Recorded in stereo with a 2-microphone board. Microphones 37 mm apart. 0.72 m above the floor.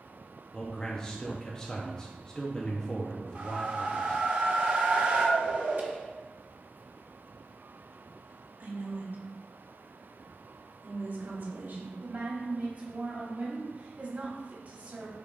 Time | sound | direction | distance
0.5 | a man speaking | 15° left (ahead or behind) | 0.6 m
3.4 | a whoosh | 45° right (ahead or behind) | 1.1 m
8.6 | a woman speaking | 50° right (ahead or behind) | 1.1 m
12.0 | a woman speaking | 40° right (ahead or behind) | 1.5 m